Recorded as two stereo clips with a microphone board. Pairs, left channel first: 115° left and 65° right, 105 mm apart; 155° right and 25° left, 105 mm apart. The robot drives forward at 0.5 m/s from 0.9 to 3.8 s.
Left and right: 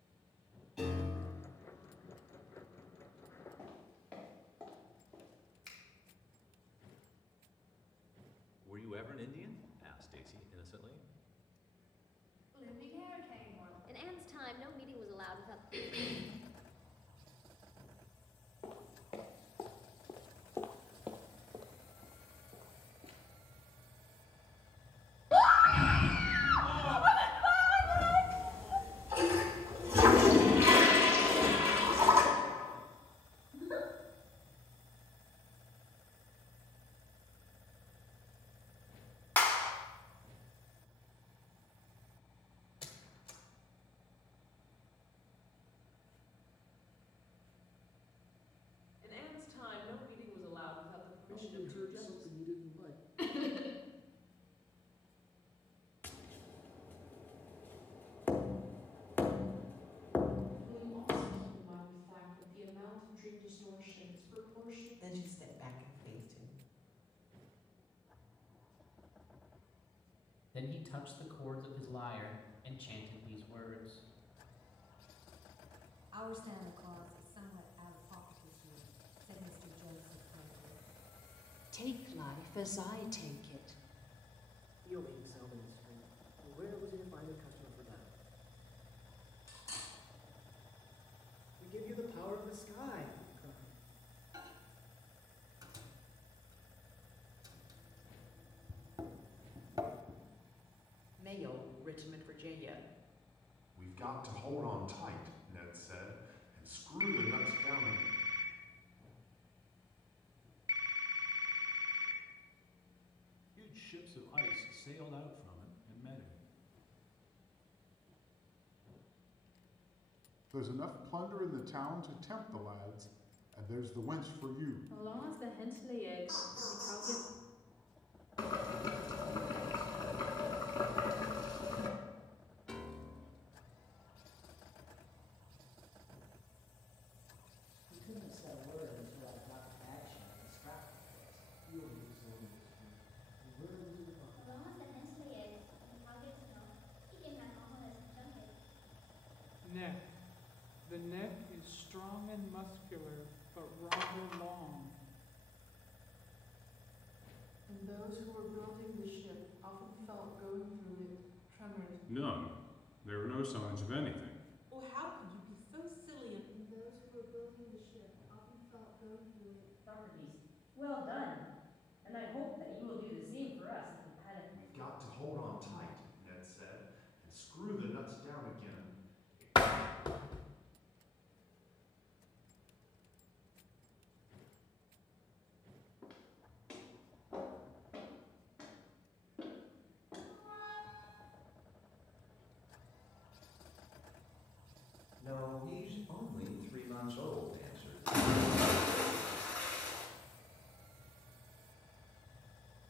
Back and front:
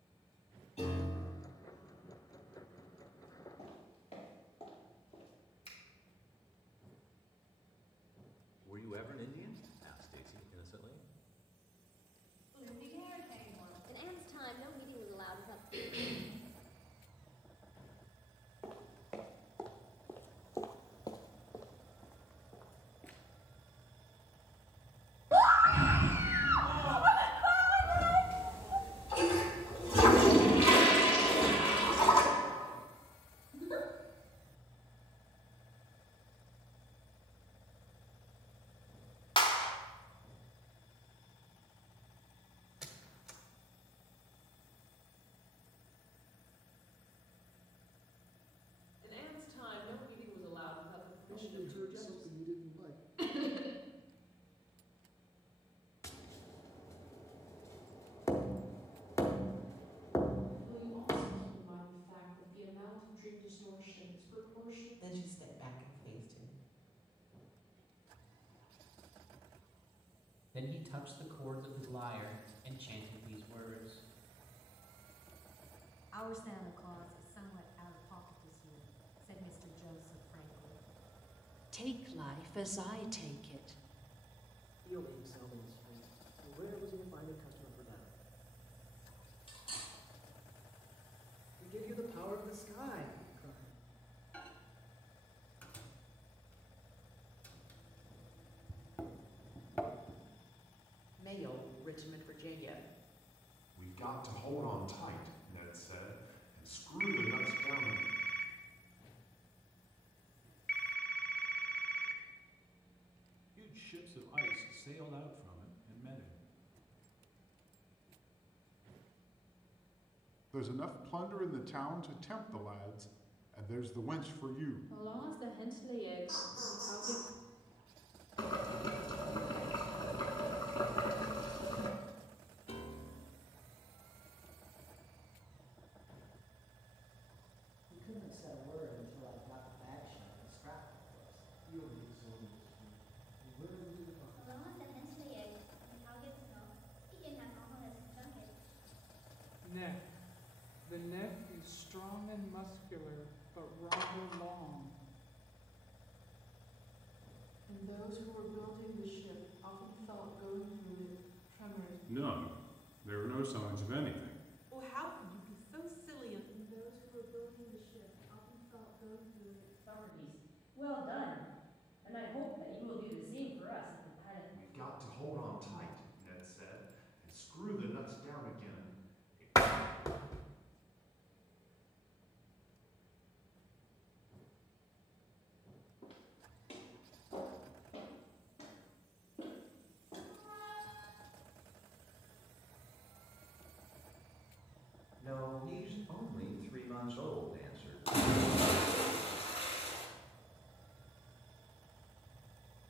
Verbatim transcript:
Were you ever an Indian? Asked Stacy innocently. Lived in Hurricane once. In Anne's time, no meeting was allowed without... time, no meeting was allowed without the permission of two judges. Something you didn't like. Will you also keep in mind the fact that the amount of drink distortion is proportional? Then she stepped back and faced him. Then he touched the chords of his lyre and chanted these words. Our Santa Claus is somewhat out of pocket this year, said Mister Joseph frankly. Take life as I take it. The opening salve in the street. Where was he to find a customer for that? We give you the power of the sky, he cried. Mayo, Richmond, Virginia. We've got to hold on tight, Ned said, and screw the nuts down. Huge ships of ice sailed out from it and met him. There's enough plunder in the town to tempt the lads, and there's the wench for you. So long as the hens lay eggs, how get... Neck. The neck is strong and muscular, but rather long. And those who were building the ship often felt going through it tremors. No, there were no signs of anything. Well, how can you be so silly? And those who were building the ship often felt going through it tremors. Well done, and I hope that you will do the same for us at the paddock. We've got to hold on tight, Ned said, and screw the nuts down again. No, he's only three months old, answered.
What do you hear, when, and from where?
0.8 s a piano: 155° right, 4.5 m
3.6 s footsteps: 170° right, 4.5 m; by 5.3 s 165° right, 3.5 m
5.7 s a finger snap: 160° right, 2.5 m
8.7 s a man speaking: 155° right, 0.8 m
12.5 s a woman speaking: 150° right, 3 m
13.9 s a woman speaking: 150° right, 0.9 m
15.7 s a cough: 170° right, 4.5 m
18.6 s footsteps: 115° left, 1.9 m; by 23.2 s 85° right, 2.0 m
25.3 s a scream: 40° left, 0.6 m
27.8 s a toilet flushing: 135° right, 2.5 m
33.5 s a giggle: 175° right, 3 m
39.4 s a clap: straight behind, 1.1 m
42.8 s a squeak: 110° left, 1.3 m
49.0 s a woman speaking: 165° left, 2.5 m
51.3 s a man speaking: 55° left, 1.0 m
53.2 s laughter: 80° left, 1.3 m
56.0 s tapping: 170° left, 0.9 m
60.5 s a woman speaking: 150° right, 4 m
65.0 s a woman speaking: 165° left, 2.5 m
70.5 s a man speaking: 95° left, 1.4 m
76.1 s a woman speaking: 100° right, 1.7 m
81.7 s a woman speaking: 110° left, 0.8 m
84.8 s a man speaking: 170° left, 1.4 m
89.5 s cutlery clinking: 170° left, 3 m
91.6 s a man speaking: 115° left, 1.1 m
94.3 s a microwave: 90° right, 0.9 m
101.2 s a woman speaking: 125° right, 1.6 m
103.8 s a man speaking: 140° right, 2.5 m
107.0 s a phone ringing: 85° right, 0.8 m
113.6 s a man speaking: 80° left, 1.2 m
120.5 s a man speaking: 75° right, 0.9 m
124.9 s a woman speaking: straight behind, 1.7 m
126.3 s laughter: 160° left, 4.5 m
128.4 s boiling: 160° left, 1.2 m
132.7 s a piano: 165° right, 0.7 m
137.9 s a man speaking: 95° left, 4 m
141.7 s a man speaking: 80° left, 4 m
144.4 s a woman speaking: 110° left, 3.5 m
149.6 s a woman speaking: 170° left, 0.7 m
153.9 s dishes clattering: 145° right, 0.5 m
157.7 s a woman speaking: 135° right, 2.5 m
162.1 s a man speaking: 55° left, 1.3 m
164.7 s a woman speaking: 95° right, 1.7 m
166.5 s a woman speaking: 105° left, 5 m
169.9 s a man speaking: 165° left, 2.5 m
174.5 s a man speaking: 125° left, 4.5 m
179.6 s a door slam: 145° left, 1.1 m
186.0 s footsteps: 165° right, 2 m; by 190.2 s 170° right, 6 m
190.3 s a squeak: 85° left, 1.8 m
195.2 s a man speaking: 120° left, 1.9 m
198.1 s a splash: 170° right, 1.8 m